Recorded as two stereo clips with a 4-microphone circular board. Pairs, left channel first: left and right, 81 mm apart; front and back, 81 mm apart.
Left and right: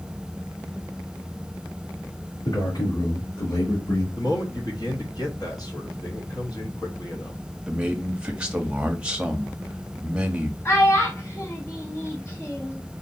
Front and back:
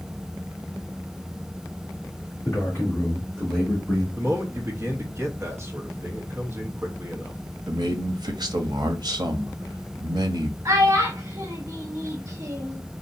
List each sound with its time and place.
2.5 s a man speaking: 65° left, 3 m; by 4.1 s 100° left, 1.5 m
4.2 s a man speaking: 125° left, 1.1 m
7.7 s a man speaking: 165° right, 0.8 m
10.7 s a child speaking: 135° left, 0.8 m